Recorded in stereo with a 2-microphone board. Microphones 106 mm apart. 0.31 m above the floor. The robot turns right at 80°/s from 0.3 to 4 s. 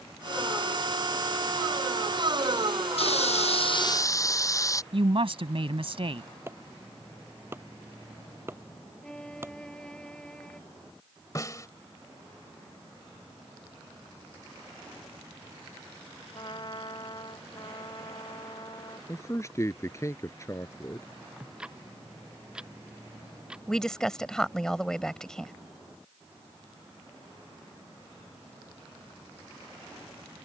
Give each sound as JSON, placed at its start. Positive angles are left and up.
{"t": 3.0, "sound": "frying", "azimuth_deg": 65}
{"t": 4.9, "sound": "a woman speaking", "side_deg": -60}
{"t": 6.5, "sound": "chopping", "side_deg": -20}
{"t": 9.0, "sound": "a violin", "side_deg": 10}
{"t": 11.3, "sound": "a snare drum", "side_deg": 35}
{"t": 16.3, "sound": "a trumpet", "side_deg": 45}
{"t": 19.1, "sound": "a man speaking", "side_deg": 30}
{"t": 21.4, "sound": "ticking", "side_deg": -10}
{"t": 23.7, "sound": "a woman speaking", "side_deg": 5}